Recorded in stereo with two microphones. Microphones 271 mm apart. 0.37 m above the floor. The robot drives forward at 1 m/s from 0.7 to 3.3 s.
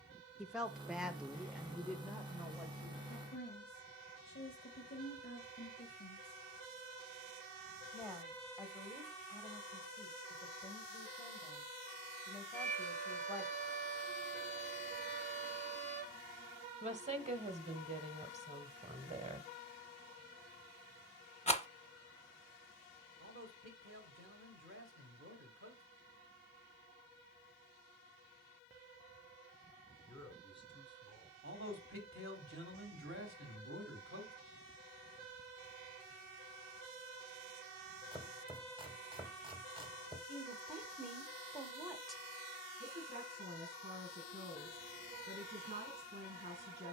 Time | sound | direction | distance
0.4 | a woman speaking | centre (ahead or behind) | 1.2 m
3.1 | a woman speaking | 45° left (ahead or behind) | 1.2 m
7.9 | a woman speaking | 5° left (ahead or behind) | 1.7 m
12.5 | a violin | 25° right (ahead or behind) | 2.5 m
16.8 | a woman speaking | 25° right (ahead or behind) | 1.2 m
21.5 | a rattle | 25° left (ahead or behind) | 0.7 m
23.2 | a man speaking | 50° right (ahead or behind) | 1.9 m
30.1 | a man speaking | 20° left (ahead or behind) | 3 m
31.4 | a man speaking | 50° right (ahead or behind) | 2.5 m
38.1 | chopping | 20° right (ahead or behind) | 1.1 m
40.3 | a woman speaking | centre (ahead or behind) | 1.3 m
42.8 | a woman speaking | 40° right (ahead or behind) | 4.5 m